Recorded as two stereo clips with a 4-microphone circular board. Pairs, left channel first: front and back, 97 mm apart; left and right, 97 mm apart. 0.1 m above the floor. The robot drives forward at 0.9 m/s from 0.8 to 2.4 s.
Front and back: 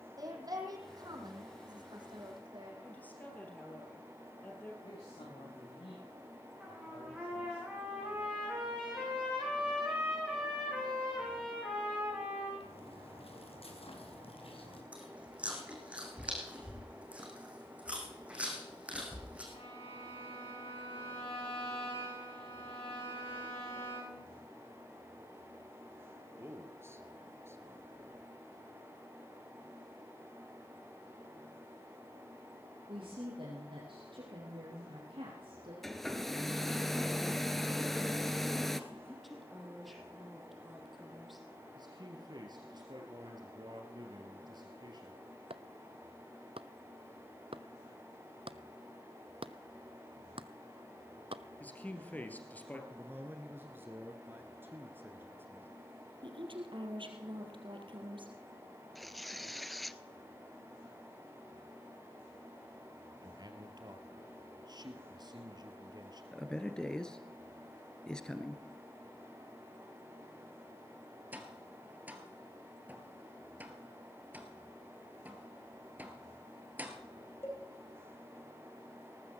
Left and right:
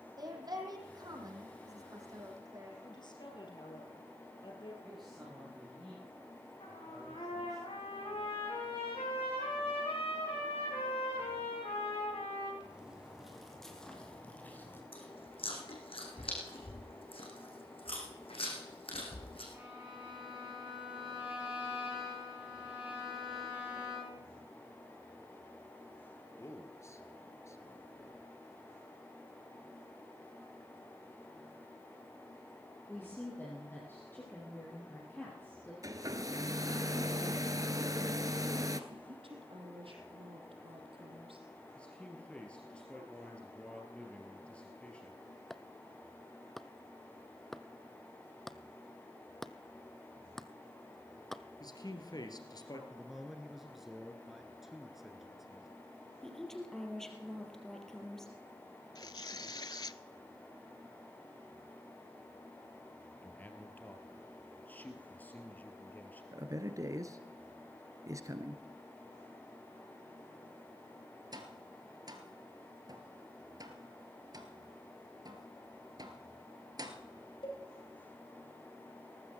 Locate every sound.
0.2 s a woman speaking: 135° right, 4 m; by 2.7 s 145° right, 5.5 m
2.8 s a woman speaking: 70° left, 2.5 m
4.8 s a man speaking: 5° right, 8.5 m
6.6 s a trumpet: 100° left, 7 m
12.6 s footsteps: 10° right, 5.5 m; by 14.8 s 20° left, 4.5 m
14.9 s chewing: 105° left, 3.5 m
19.5 s a violin: 20° right, 4.5 m
26.4 s a man speaking: 130° left, 1.9 m
32.9 s a woman speaking: 155° left, 4.5 m
35.8 s a hair dryer: 85° right, 1.1 m
38.9 s a woman speaking: 90° right, 4 m
41.8 s a man speaking: 165° left, 2.5 m
45.5 s chopping: 175° left, 0.5 m
51.6 s a man speaking: 65° left, 2.5 m
52.9 s a man speaking: 175° right, 1.1 m
56.2 s a woman speaking: 175° left, 3 m
59.0 s tearing paper: 90° left, 0.5 m
63.2 s a man speaking: 155° left, 2 m
66.3 s a man speaking: 80° right, 1.4 m
71.3 s tapping: 115° right, 1.6 m
77.4 s a cowbell: 60° left, 3.5 m